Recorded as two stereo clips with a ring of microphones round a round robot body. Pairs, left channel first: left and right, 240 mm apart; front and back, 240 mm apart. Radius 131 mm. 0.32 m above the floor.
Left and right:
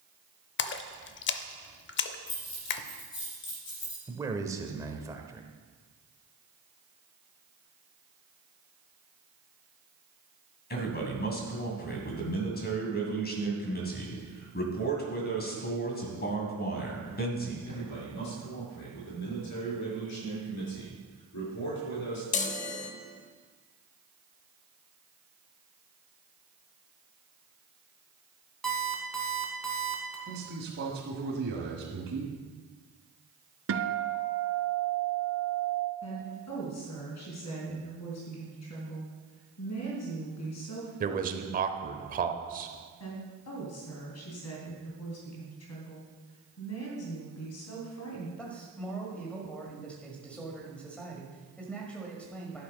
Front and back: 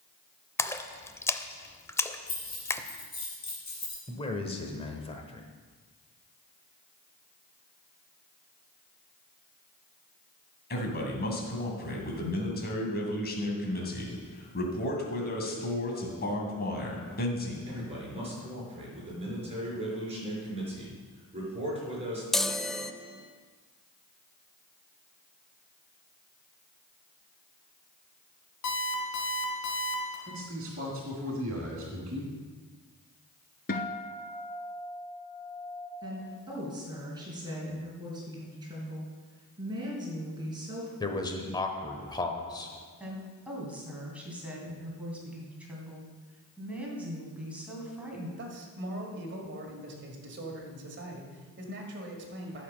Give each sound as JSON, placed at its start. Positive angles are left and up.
{"t": 0.6, "sound": "a splash", "azimuth_deg": 75, "distance_m": 0.6}
{"t": 2.3, "sound": "keys jangling", "azimuth_deg": 50, "distance_m": 5.0}
{"t": 4.1, "sound": "a man speaking", "azimuth_deg": -30, "distance_m": 1.1}
{"t": 10.7, "sound": "a man speaking", "azimuth_deg": 45, "distance_m": 2.0}
{"t": 17.7, "sound": "a man speaking", "azimuth_deg": 115, "distance_m": 5.0}
{"t": 22.3, "sound": "a chime", "azimuth_deg": 85, "distance_m": 0.6}
{"t": 28.6, "sound": "an alarm clock", "azimuth_deg": 0, "distance_m": 2.5}
{"t": 30.3, "sound": "a man speaking", "azimuth_deg": -125, "distance_m": 1.7}
{"t": 33.7, "sound": "a guitar", "azimuth_deg": -60, "distance_m": 1.3}
{"t": 36.0, "sound": "a woman speaking", "azimuth_deg": 110, "distance_m": 3.5}
{"t": 41.0, "sound": "a man speaking", "azimuth_deg": -65, "distance_m": 1.0}
{"t": 43.0, "sound": "a woman speaking", "azimuth_deg": 95, "distance_m": 3.0}
{"t": 48.4, "sound": "a man speaking", "azimuth_deg": 175, "distance_m": 1.7}